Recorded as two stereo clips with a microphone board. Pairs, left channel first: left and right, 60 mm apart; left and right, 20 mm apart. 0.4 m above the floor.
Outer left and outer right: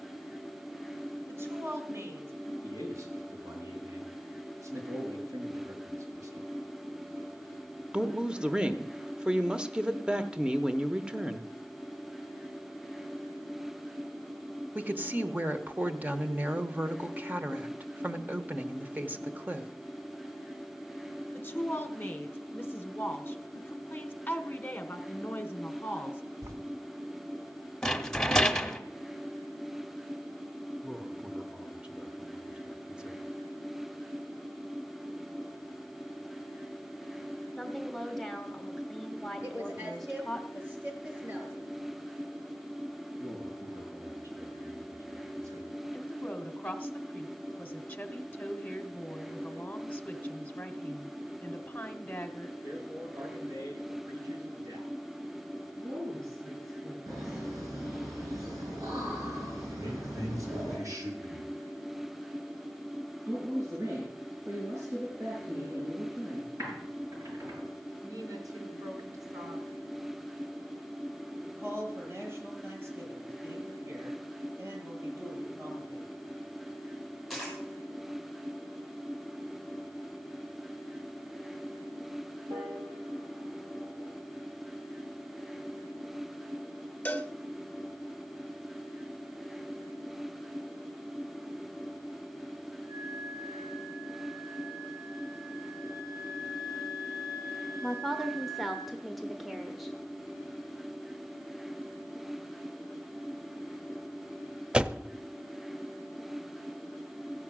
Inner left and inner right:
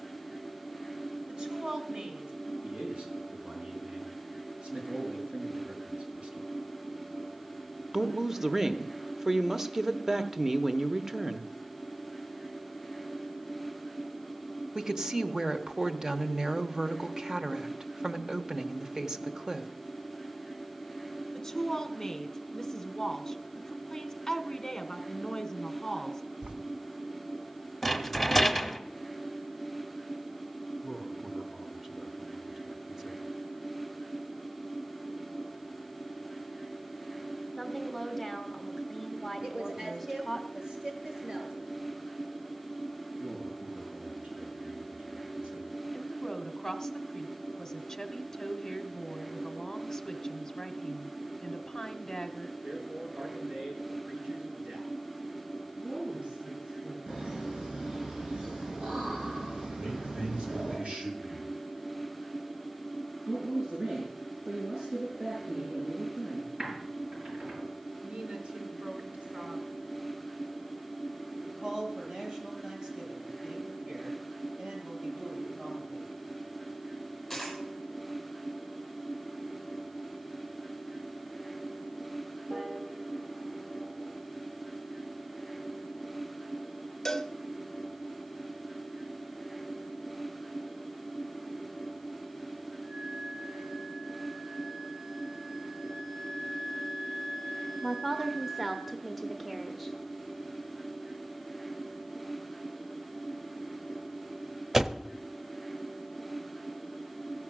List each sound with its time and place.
1.3 s a woman speaking: 45° right (ahead or behind), 2 m
2.6 s a man speaking: 55° right (ahead or behind), 4 m
7.9 s a woman speaking: 15° right (ahead or behind), 0.8 m
14.8 s a woman speaking: 30° right (ahead or behind), 0.9 m
21.3 s a woman speaking: 30° left (ahead or behind), 1.1 m
26.4 s writing: 60° right (ahead or behind), 1.7 m
27.8 s a rattle: 5° left (ahead or behind), 1.1 m
30.8 s a man speaking: 15° right (ahead or behind), 1.2 m
37.6 s a woman speaking: 5° left (ahead or behind), 1.9 m
39.4 s a woman speaking: 35° right (ahead or behind), 6.5 m
43.2 s a man speaking: 50° right (ahead or behind), 6 m
45.9 s a woman speaking: 25° left (ahead or behind), 1.5 m
52.6 s a man speaking: 75° right (ahead or behind), 6.5 m
55.7 s a woman speaking: 55° right (ahead or behind), 5.5 m
57.1 s laughter: 80° right, 4.5 m
59.8 s a man speaking: 60° right (ahead or behind), 6 m
63.3 s a woman speaking: 50° right (ahead or behind), 6 m
66.6 s typing on a keyboard: 55° right (ahead or behind), 7.5 m
68.0 s a woman speaking: 70° right (ahead or behind), 4 m
71.4 s a man speaking: 40° right (ahead or behind), 8 m
77.3 s a dropped coin: 5° left (ahead or behind), 3.5 m
82.5 s a piano: 55° right (ahead or behind), 6 m
87.0 s a cowbell: 25° left (ahead or behind), 0.8 m
92.8 s a flute: 50° right (ahead or behind), 6.5 m
97.8 s a woman speaking: centre (ahead or behind), 0.8 m
104.7 s a door slam: 15° right (ahead or behind), 0.5 m